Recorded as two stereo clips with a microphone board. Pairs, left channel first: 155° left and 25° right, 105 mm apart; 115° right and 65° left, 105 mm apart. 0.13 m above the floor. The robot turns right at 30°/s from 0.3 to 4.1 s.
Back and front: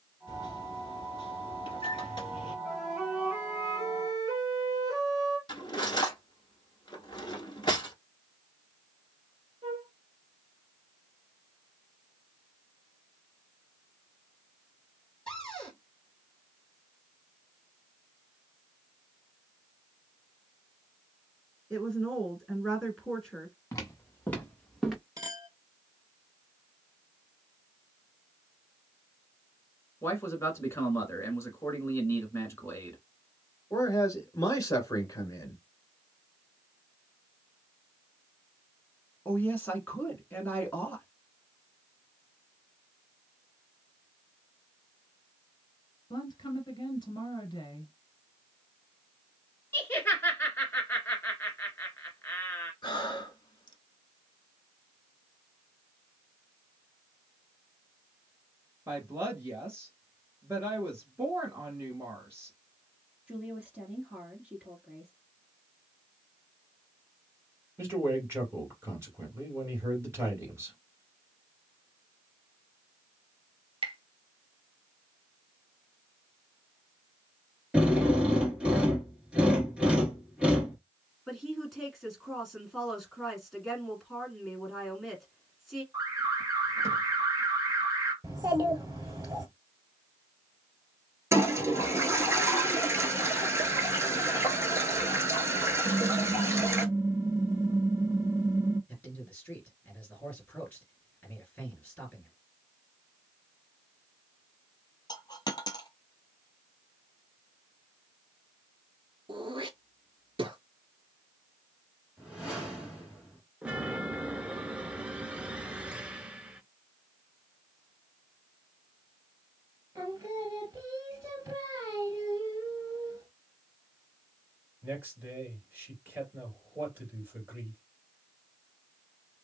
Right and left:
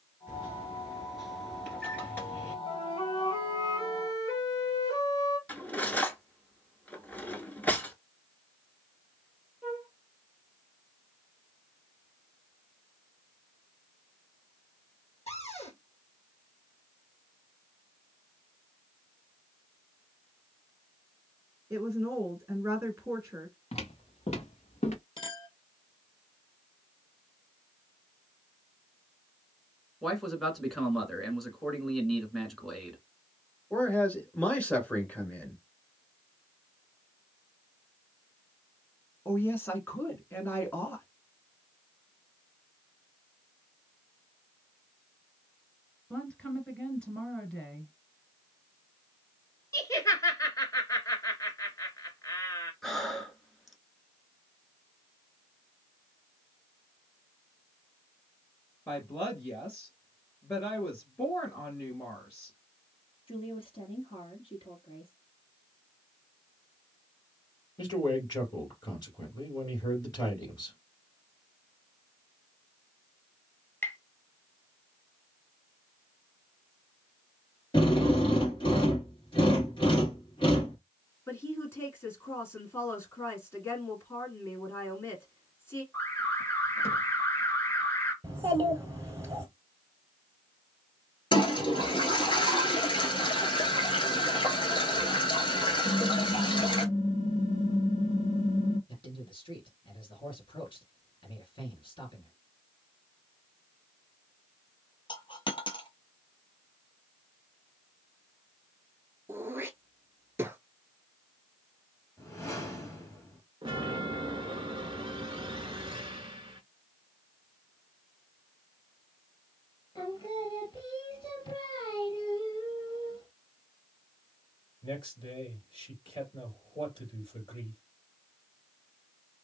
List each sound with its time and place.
0.3 s a microwave: 125° left, 1.6 m; by 2.5 s 170° right, 1.6 m
2.6 s a flute: 110° right, 2 m; by 5.4 s 70° right, 2 m
5.5 s cutlery clinking: 175° left, 0.9 m
9.6 s a flute: 15° right, 0.7 m
15.3 s a cupboard door: 120° right, 1.7 m
21.7 s a woman speaking: 75° left, 1.7 m
23.7 s footsteps: 135° right, 1.6 m; by 25.0 s 110° right, 1.0 m
25.2 s a clink: 75° right, 1.8 m
30.0 s a man speaking: 160° left, 1.2 m
33.7 s a man speaking: straight behind, 1.6 m
39.2 s a woman speaking: 150° right, 1.2 m
46.1 s a woman speaking: 170° left, 1.6 m
49.7 s laughter: 150° right, 1.5 m
52.8 s breathing: 160° left, 0.9 m
58.9 s a woman speaking: 70° right, 1.7 m
63.3 s a woman speaking: 100° right, 1.7 m
67.8 s a man speaking: 75° right, 2 m
73.8 s tapping: 45° right, 0.8 m
77.7 s a drill: 100° right, 1.7 m
81.3 s a woman speaking: 110° right, 1.6 m
85.9 s an alarm: 65° right, 1.7 m
88.2 s a child speaking: 15° left, 1.0 m
91.3 s a toilet flushing: 80° right, 0.9 m
95.8 s typing on a keyboard: 75° right, 1.4 m
98.9 s a man speaking: 130° right, 2.5 m
105.1 s a dropped coin: 155° right, 0.7 m
109.3 s throat clearing: straight ahead, 0.6 m
112.2 s a whoosh: 95° right, 1.6 m
113.6 s a chime: 55° left, 0.5 m
120.0 s singing: 80° right, 2 m
124.8 s a man speaking: 90° right, 2 m